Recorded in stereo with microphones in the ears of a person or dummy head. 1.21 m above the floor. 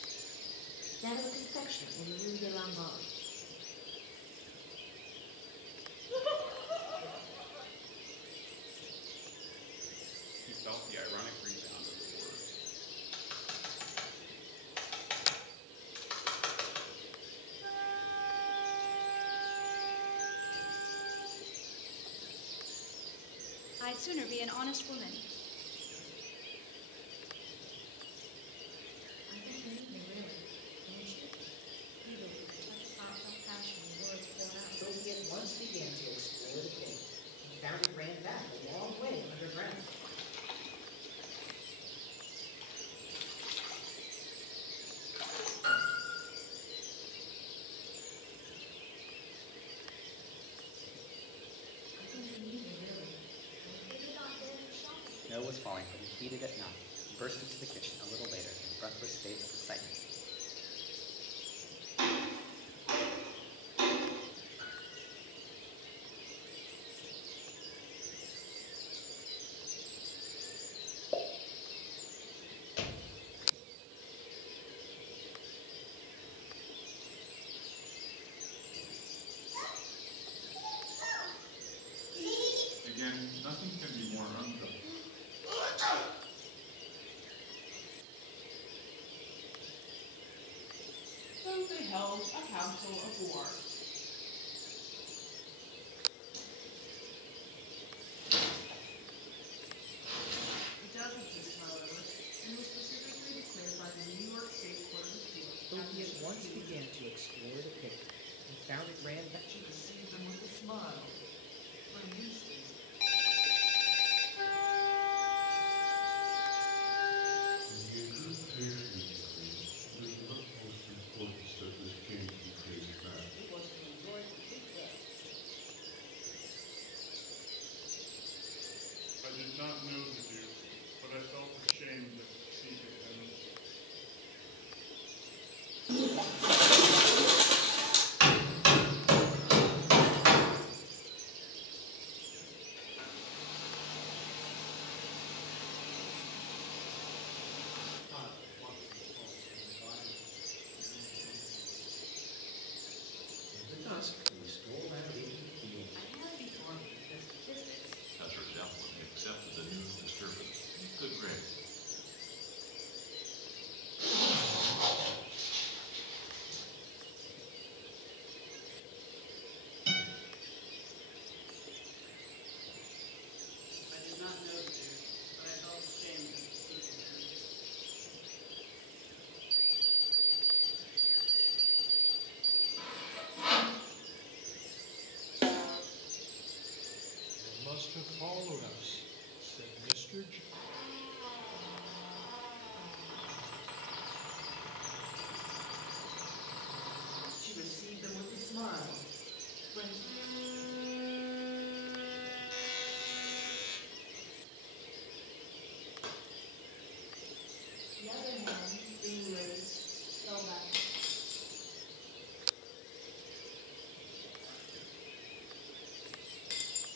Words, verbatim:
That is a confectioner in Rue de Lamballe. He felt the ironic rebound of the word. I'd sooner be an honest woman. I don't believe you, really. Don't you? You look with such heartfelt passion and words poured out. So he at once began to explore the cave. He found it ran back a long way underground. Snow was falling, but he heeded it not. He burst into the kitchen a little later in a breathless state of excitement. Again, nothing can be more unjust. So they held a council of war. It does exist, however, and was specifically declared by the New York State Court of Appeals. So he at once began to explore the cave and found it ran back. She received them with a smile. For an instant. In the interpretation of the dream, it is of utmost importance that this change be traced back. He was to enjoy complete rest. I did not know the Duke, but I felt ashamed of deceiving him. Child, watch the pulse and the vitals. He's in trances. In the dusk, we strolled out into the field. I have before me the statistics. As her chaplain, I accepted the news disturbance in good grace. I did not know the Duke, but I felt ashamed of deceiving him. They must have followed us, said Mister J. She received them with a smile. Friend. The other hand, being raised, fell back.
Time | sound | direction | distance
1.0 | a woman speaking | 70° left (ahead or behind) | 0.8 m
6.1 | laughter | centre (ahead or behind) | 1.0 m
10.5 | a man speaking | 45° right (ahead or behind) | 0.7 m
13.1 | typing on a keyboard | 5° left (ahead or behind) | 1.5 m
17.6 | a flute | 70° right (ahead or behind) | 1.4 m
23.8 | a woman speaking | 35° left (ahead or behind) | 0.6 m
29.3 | a woman speaking | 60° right (ahead or behind) | 1.0 m
34.8 | a man speaking | 65° left (ahead or behind) | 1.7 m
39.9 | a splash | 40° left (ahead or behind) | 0.8 m
45.6 | a piano | 55° right (ahead or behind) | 3.5 m
52.0 | a woman speaking | 80° right | 3 m
53.9 | a woman speaking | 80° right | 3 m
55.3 | a man speaking | 5° left (ahead or behind) | 0.7 m
62.0 | ticking | 80° right | 0.8 m
64.6 | a piano | 40° right (ahead or behind) | 2 m
71.1 | a pop | 5° left (ahead or behind) | 0.8 m
72.8 | a door slam | 75° left (ahead or behind) | 1.0 m
79.5 | a child speaking | 80° right | 3 m
82.8 | a man speaking | 70° right (ahead or behind) | 1.4 m
84.8 | a sneeze | 25° right (ahead or behind) | 1.9 m
91.4 | a woman speaking | 45° left (ahead or behind) | 1.4 m
96.3 | a whoosh | 40° right (ahead or behind) | 2.5 m
100.8 | a woman speaking | 50° left (ahead or behind) | 1.8 m
105.7 | a man speaking | 40° right (ahead or behind) | 0.5 m
109.5 | a woman speaking | 80° left | 1.6 m
113.0 | a ringtone | 50° left (ahead or behind) | 1.2 m
114.4 | a flute | 70° left (ahead or behind) | 1.5 m
117.7 | a man speaking | 65° right (ahead or behind) | 2.5 m
123.3 | a man speaking | 45° left (ahead or behind) | 1.2 m
129.2 | a man speaking | 45° right (ahead or behind) | 1.1 m
135.9 | a bird | 30° right (ahead or behind) | 0.7 m
138.2 | hammering | 70° right (ahead or behind) | 2.0 m
142.8 | a hair dryer | 60° left (ahead or behind) | 1.4 m
148.1 | a man speaking | 20° left (ahead or behind) | 1.5 m
153.5 | a man speaking | 60° right (ahead or behind) | 1.5 m
155.9 | a man speaking | 70° left (ahead or behind) | 1.7 m
158.2 | a man speaking | 80° right | 1.3 m
164.0 | a zipper | 75° right (ahead or behind) | 4 m
169.9 | a guitar | 60° right (ahead or behind) | 3 m
173.9 | a man speaking | 85° right | 2.5 m
179.5 | an alarm clock | 50° right (ahead or behind) | 2.5 m
182.8 | sawing | 5° right (ahead or behind) | 1.8 m
185.4 | a snare drum | 30° right (ahead or behind) | 0.6 m
187.4 | a man speaking | 35° right (ahead or behind) | 0.6 m
190.5 | a squeak | 20° right (ahead or behind) | 1.0 m
197.4 | a woman speaking | 25° left (ahead or behind) | 2.5 m
200.0 | a violin | 45° right (ahead or behind) | 2 m
202.5 | a buzzer | 20° left (ahead or behind) | 1.6 m
206.0 | chopping | 80° right | 2.5 m
208.0 | a woman speaking | 55° right (ahead or behind) | 3 m
210.7 | cutlery clinking | 50° left (ahead or behind) | 0.8 m